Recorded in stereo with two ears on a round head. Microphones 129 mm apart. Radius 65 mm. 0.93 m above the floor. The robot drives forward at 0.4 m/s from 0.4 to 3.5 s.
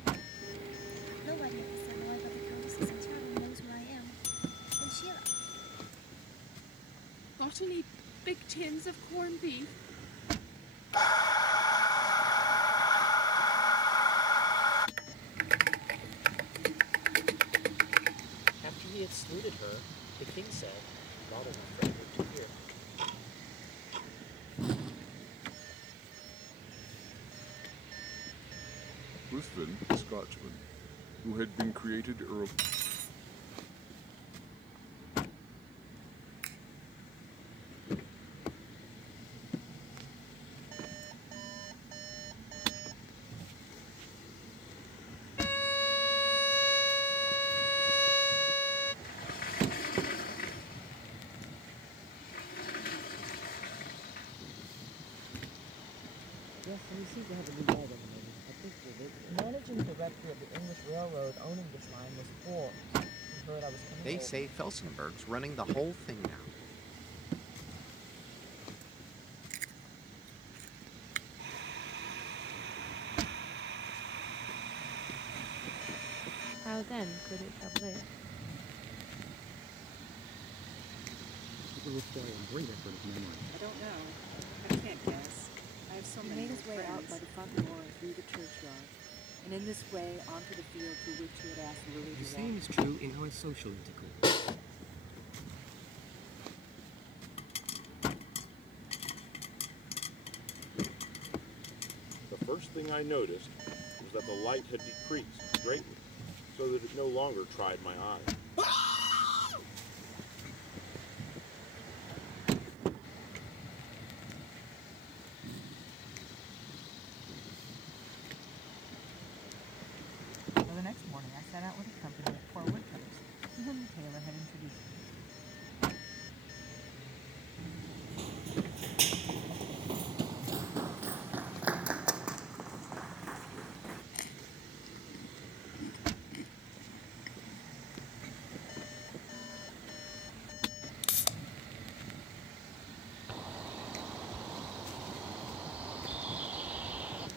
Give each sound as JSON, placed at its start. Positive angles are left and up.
{"t": 1.2, "sound": "a woman speaking", "side_deg": 80}
{"t": 4.2, "sound": "a buzzer", "side_deg": 45}
{"t": 7.4, "sound": "a woman speaking", "side_deg": 75}
{"t": 10.9, "sound": "breathing", "side_deg": 30}
{"t": 15.0, "sound": "typing on a keyboard", "side_deg": -60}
{"t": 18.6, "sound": "a man speaking", "side_deg": 50}
{"t": 22.6, "sound": "ticking", "side_deg": -50}
{"t": 24.6, "sound": "an explosion", "side_deg": -5}
{"t": 29.3, "sound": "a man speaking", "side_deg": -20}
{"t": 32.6, "sound": "cutlery clinking", "side_deg": -55}
{"t": 36.4, "sound": "a finger snap", "side_deg": -85}
{"t": 45.4, "sound": "a violin", "side_deg": 15}
{"t": 49.0, "sound": "a sliding door", "side_deg": 70}
{"t": 55.3, "sound": "a thud", "side_deg": 10}
{"t": 56.6, "sound": "a man speaking", "side_deg": -55}
{"t": 59.3, "sound": "a woman speaking", "side_deg": -30}
{"t": 64.0, "sound": "a man speaking", "side_deg": 5}
{"t": 69.5, "sound": "chewing", "side_deg": -60}
{"t": 71.4, "sound": "breathing", "side_deg": -80}
{"t": 76.7, "sound": "a woman speaking", "side_deg": 5}
{"t": 81.8, "sound": "a man speaking", "side_deg": -40}
{"t": 83.5, "sound": "a woman speaking", "side_deg": -60}
{"t": 86.2, "sound": "a woman speaking", "side_deg": -15}
{"t": 92.2, "sound": "a man speaking", "side_deg": -60}
{"t": 94.2, "sound": "a snare drum", "side_deg": 35}
{"t": 97.4, "sound": "a pop", "side_deg": 45}
{"t": 102.3, "sound": "a man speaking", "side_deg": 40}
{"t": 108.6, "sound": "a scream", "side_deg": 45}
{"t": 115.4, "sound": "an explosion", "side_deg": -90}
{"t": 120.7, "sound": "a man speaking", "side_deg": -20}
{"t": 127.6, "sound": "running footsteps", "side_deg": -40}
{"t": 134.1, "sound": "chewing", "side_deg": 70}
{"t": 141.0, "sound": "a pop", "side_deg": 45}
{"t": 143.3, "sound": "a bird", "side_deg": -10}